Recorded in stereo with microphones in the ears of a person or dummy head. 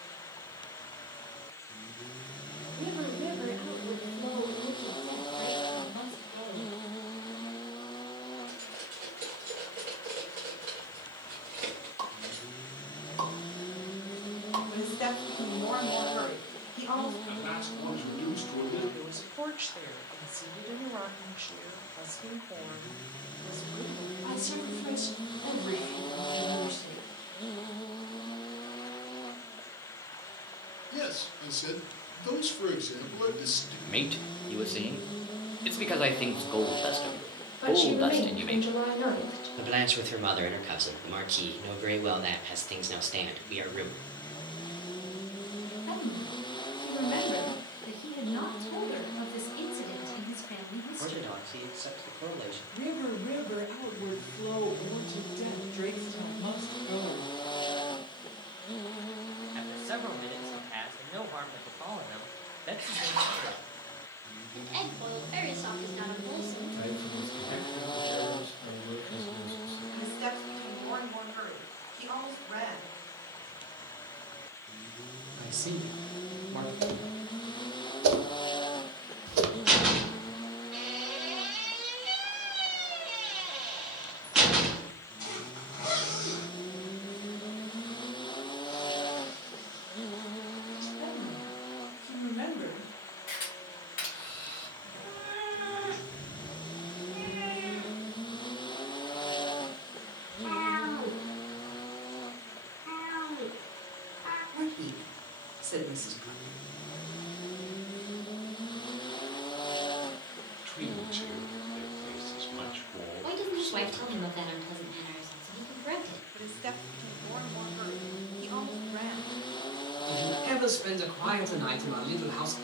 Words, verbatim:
River, river, outward flow, looking death break, must go. But his steps became more and more hurried. He almost... The mask was reduced to a little... There was a porch there, and seated in a rocking chair, husking corn, was River. I sacrifice everything to mercy. Yes, I said. Those, for example, are distinct. Mate, you were saying? It's because I think gold dust of you. Gold dust in you, mate. The Blanche with her mother and her cousin, the Marquis, know very well that, as things now stand, we are ruined. He remembered that he had not told her of this incident in his family history. Orthodoxy accepts the correlation. River, river, outward flow, or to death, Drakestadt must go. After several minutes have passed and no harm had befallen them, Betsy made a trip. An egg boiled very soft is not unwholesome. His steps became more and more hurried. He almost ran. I see. Mark. Said Missus Puck. Between the two, their faces much more. Why doesn't his wife tell him of that unpleasant mannerism so he can correct it? But his steps became more and more hurried. He almost ran. Did you ever spend a quiet night in our little house?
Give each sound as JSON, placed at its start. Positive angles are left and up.
{"t": 2.7, "sound": "a woman speaking", "side_deg": -30, "distance_m": 1.0}
{"t": 8.5, "sound": "cutlery clinking", "side_deg": -30, "distance_m": 0.9}
{"t": 12.0, "sound": "a pop", "side_deg": -65, "distance_m": 1.2}
{"t": 14.7, "sound": "a woman speaking", "side_deg": 65, "distance_m": 0.9}
{"t": 17.3, "sound": "a man speaking", "side_deg": 55, "distance_m": 1.0}
{"t": 18.9, "sound": "a woman speaking", "side_deg": -10, "distance_m": 0.6}
{"t": 24.2, "sound": "a woman speaking", "side_deg": 45, "distance_m": 0.9}
{"t": 30.9, "sound": "a man speaking", "side_deg": 70, "distance_m": 0.9}
{"t": 33.9, "sound": "a man speaking", "side_deg": 5, "distance_m": 0.5}
{"t": 37.6, "sound": "a woman speaking", "side_deg": 70, "distance_m": 1.8}
{"t": 39.6, "sound": "a man speaking", "side_deg": -45, "distance_m": 0.7}
{"t": 45.9, "sound": "a woman speaking", "side_deg": 50, "distance_m": 0.9}
{"t": 51.0, "sound": "a man speaking", "side_deg": -30, "distance_m": 0.7}
{"t": 52.7, "sound": "a woman speaking", "side_deg": 55, "distance_m": 1.6}
{"t": 59.5, "sound": "a man speaking", "side_deg": -5, "distance_m": 0.5}
{"t": 62.8, "sound": "a splash", "side_deg": -40, "distance_m": 1.3}
{"t": 64.5, "sound": "a woman speaking", "side_deg": -35, "distance_m": 0.8}
{"t": 66.7, "sound": "a man speaking", "side_deg": 75, "distance_m": 1.8}
{"t": 69.9, "sound": "a woman speaking", "side_deg": -70, "distance_m": 1.5}
{"t": 75.4, "sound": "a man speaking", "side_deg": -60, "distance_m": 0.8}
{"t": 76.8, "sound": "a whoosh", "side_deg": -80, "distance_m": 0.6}
{"t": 79.7, "sound": "a door slam", "side_deg": -5, "distance_m": 0.6}
{"t": 85.2, "sound": "a zipper", "side_deg": 60, "distance_m": 1.9}
{"t": 91.0, "sound": "a woman speaking", "side_deg": 65, "distance_m": 1.1}
{"t": 93.3, "sound": "a camera shutter", "side_deg": 40, "distance_m": 1.5}
{"t": 94.8, "sound": "a cat meowing", "side_deg": -30, "distance_m": 1.5}
{"t": 100.3, "sound": "a cat meowing", "side_deg": 25, "distance_m": 1.4}
{"t": 104.5, "sound": "a woman speaking", "side_deg": -60, "distance_m": 1.4}
{"t": 110.7, "sound": "a man speaking", "side_deg": -5, "distance_m": 0.6}
{"t": 113.2, "sound": "a woman speaking", "side_deg": -40, "distance_m": 0.9}
{"t": 116.3, "sound": "a woman speaking", "side_deg": -40, "distance_m": 0.5}
{"t": 120.1, "sound": "a man speaking", "side_deg": -85, "distance_m": 1.3}